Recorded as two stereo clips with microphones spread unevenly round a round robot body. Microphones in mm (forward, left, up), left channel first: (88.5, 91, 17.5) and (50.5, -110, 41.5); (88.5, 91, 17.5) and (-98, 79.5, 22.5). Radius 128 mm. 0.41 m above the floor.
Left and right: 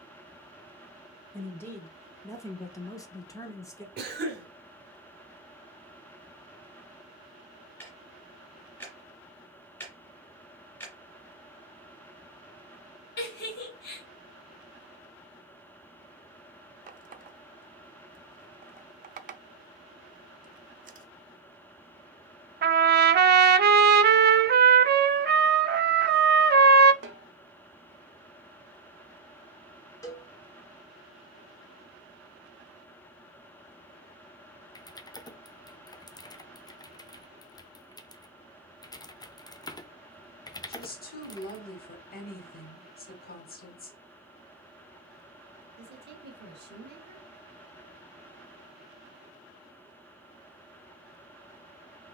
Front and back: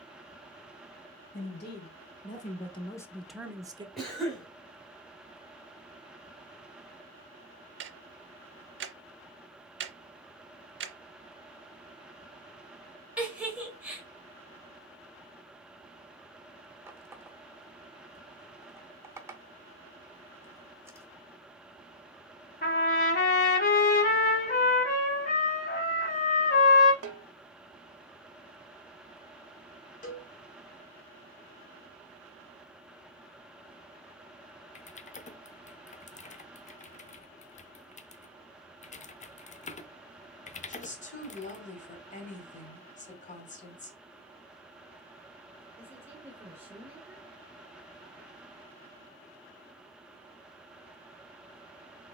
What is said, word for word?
And indeed, nothing but the most determined skeptic. Lovely for anything, said Constance. Does it take me for a shoemaker?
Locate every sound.
1.3 s a man speaking: 5° left, 1.6 m; by 3.9 s 135° left, 1.0 m
4.0 s a cough: 85° right, 1.8 m
7.8 s ticking: 160° left, 0.7 m
13.2 s a giggle: 100° left, 2.0 m
16.9 s a running tap: 110° right, 0.6 m
22.6 s a trumpet: 60° right, 0.5 m
27.0 s a snare drum: 150° right, 0.5 m
30.0 s a cowbell: 15° left, 1.7 m
34.8 s typing on a keyboard: 25° left, 0.6 m
40.7 s a woman speaking: 45° left, 2.5 m
45.8 s a woman speaking: 100° right, 1.6 m